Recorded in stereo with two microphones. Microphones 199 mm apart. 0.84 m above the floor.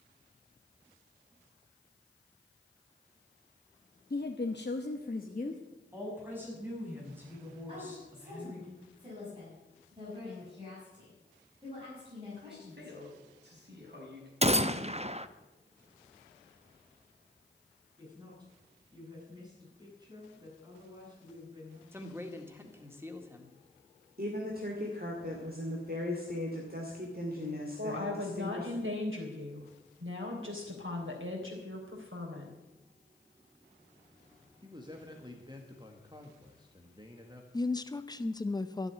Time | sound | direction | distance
4.1 | a woman speaking | 50° left (ahead or behind) | 0.9 m
5.9 | a woman speaking | 10° right (ahead or behind) | 6 m
7.7 | a woman speaking | 25° right (ahead or behind) | 6.5 m
12.5 | a man speaking | 55° right (ahead or behind) | 5 m
14.4 | a gunshot | 30° right (ahead or behind) | 0.6 m
18.0 | a woman speaking | 20° right (ahead or behind) | 8.5 m
21.9 | a man speaking | 10° right (ahead or behind) | 1.8 m
24.2 | a woman speaking | 50° right (ahead or behind) | 2 m
27.8 | a woman speaking | 80° right | 3.5 m
34.6 | a man speaking | 20° right (ahead or behind) | 1.4 m
37.5 | a woman speaking | 20° left (ahead or behind) | 0.7 m